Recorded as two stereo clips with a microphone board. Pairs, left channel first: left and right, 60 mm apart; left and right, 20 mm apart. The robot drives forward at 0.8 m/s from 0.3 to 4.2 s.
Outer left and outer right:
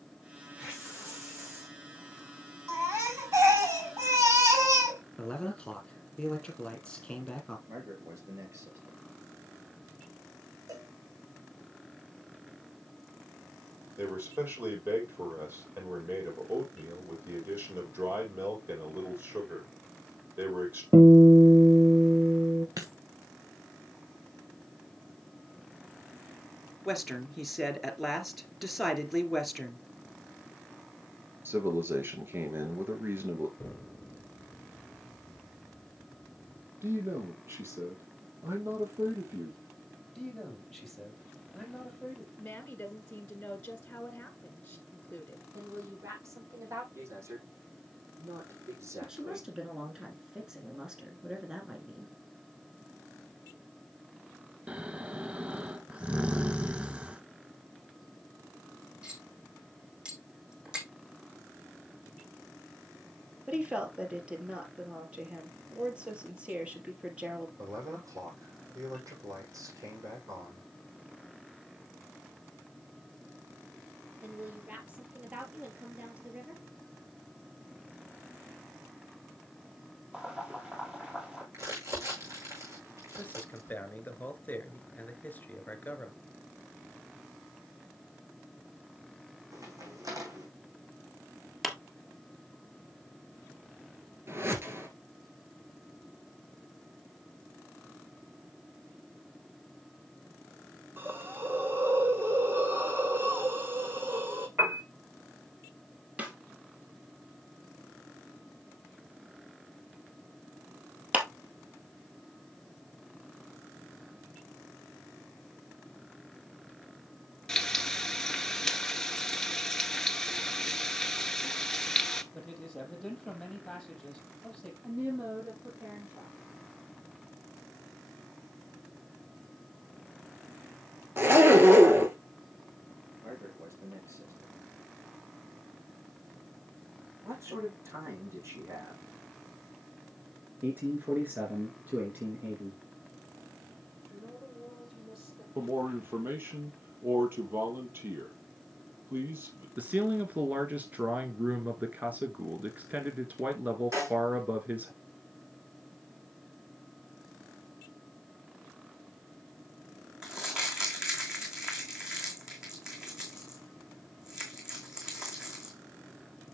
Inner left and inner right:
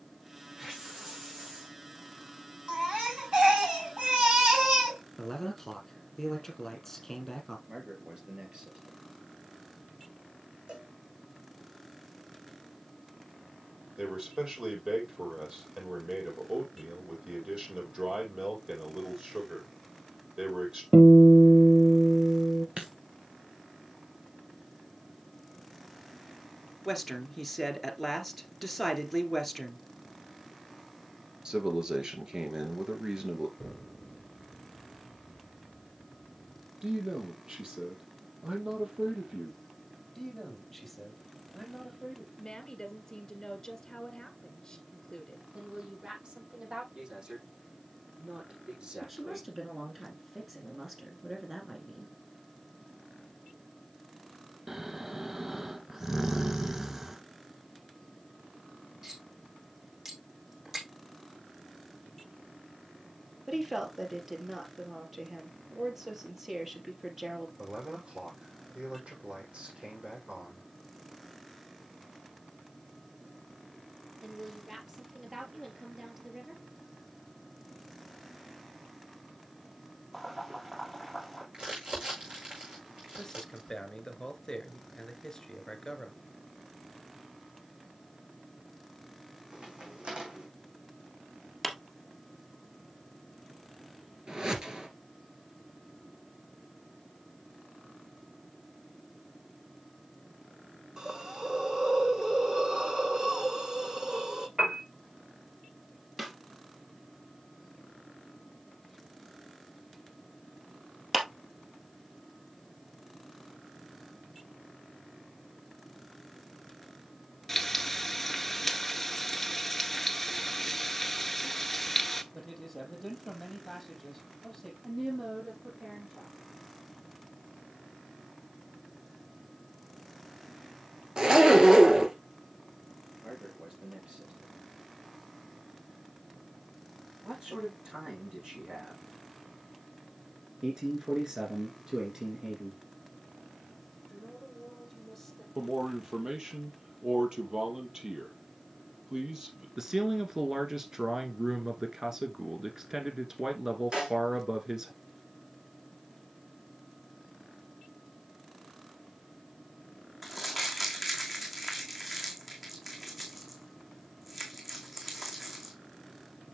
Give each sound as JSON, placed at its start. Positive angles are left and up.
{"t": 0.6, "sound": "a hiss", "side_deg": -20, "distance_m": 6.5}
{"t": 2.7, "sound": "a baby crying", "side_deg": -50, "distance_m": 6.5}
{"t": 5.2, "sound": "a man speaking", "side_deg": 15, "distance_m": 2.5}
{"t": 7.7, "sound": "a man speaking", "side_deg": -55, "distance_m": 3.0}
{"t": 10.7, "sound": "a cowbell", "side_deg": -80, "distance_m": 2.5}
{"t": 14.0, "sound": "a man speaking", "side_deg": -35, "distance_m": 4.5}
{"t": 20.9, "sound": "a guitar", "side_deg": -60, "distance_m": 1.3}
{"t": 22.8, "sound": "a dropped coin", "side_deg": -85, "distance_m": 2.5}
{"t": 26.9, "sound": "a man speaking", "side_deg": 0, "distance_m": 1.7}
{"t": 31.4, "sound": "a man speaking", "side_deg": -40, "distance_m": 1.6}
{"t": 33.6, "sound": "an explosion", "side_deg": 35, "distance_m": 1.0}
{"t": 36.8, "sound": "a man speaking", "side_deg": -45, "distance_m": 3.5}
{"t": 40.1, "sound": "a man speaking", "side_deg": 0, "distance_m": 4.0}
{"t": 42.4, "sound": "a woman speaking", "side_deg": 20, "distance_m": 1.3}
{"t": 45.5, "sound": "a woman speaking", "side_deg": -60, "distance_m": 4.5}
{"t": 46.9, "sound": "a man speaking", "side_deg": -55, "distance_m": 5.5}
{"t": 49.0, "sound": "a woman speaking", "side_deg": -10, "distance_m": 1.7}
{"t": 54.7, "sound": "snoring", "side_deg": -20, "distance_m": 0.5}
{"t": 59.0, "sound": "cutlery clinking", "side_deg": -15, "distance_m": 3.0}
{"t": 63.5, "sound": "a woman speaking", "side_deg": -20, "distance_m": 3.0}
{"t": 67.6, "sound": "a man speaking", "side_deg": -70, "distance_m": 5.5}
{"t": 74.2, "sound": "a woman speaking", "side_deg": -25, "distance_m": 3.0}
{"t": 80.1, "sound": "boiling", "side_deg": -15, "distance_m": 3.0}
{"t": 81.5, "sound": "crumpling", "side_deg": -55, "distance_m": 6.0}
{"t": 83.2, "sound": "a man speaking", "side_deg": 30, "distance_m": 1.2}
{"t": 89.5, "sound": "a crack", "side_deg": -75, "distance_m": 3.0}
{"t": 91.6, "sound": "a clap", "side_deg": 0, "distance_m": 1.5}
{"t": 94.3, "sound": "a whoosh", "side_deg": -45, "distance_m": 1.9}
{"t": 101.0, "sound": "a hiss", "side_deg": -40, "distance_m": 1.0}
{"t": 104.6, "sound": "a piano", "side_deg": -45, "distance_m": 4.5}
{"t": 106.2, "sound": "a snare drum", "side_deg": -25, "distance_m": 2.5}
{"t": 111.1, "sound": "a clap", "side_deg": -25, "distance_m": 2.5}
{"t": 117.5, "sound": "frying", "side_deg": 10, "distance_m": 0.6}
{"t": 122.3, "sound": "a man speaking", "side_deg": 10, "distance_m": 3.0}
{"t": 124.8, "sound": "a woman speaking", "side_deg": -30, "distance_m": 3.5}
{"t": 131.2, "sound": "a zipper", "side_deg": -40, "distance_m": 1.3}
{"t": 133.2, "sound": "a man speaking", "side_deg": -55, "distance_m": 3.5}
{"t": 137.2, "sound": "a man speaking", "side_deg": -55, "distance_m": 6.0}
{"t": 140.6, "sound": "a man speaking", "side_deg": -35, "distance_m": 2.0}
{"t": 144.1, "sound": "a woman speaking", "side_deg": 0, "distance_m": 3.5}
{"t": 145.6, "sound": "a man speaking", "side_deg": -40, "distance_m": 2.5}
{"t": 149.8, "sound": "a man speaking", "side_deg": -30, "distance_m": 1.3}
{"t": 153.9, "sound": "a snare drum", "side_deg": -65, "distance_m": 5.5}
{"t": 160.2, "sound": "crumpling", "side_deg": -10, "distance_m": 2.5}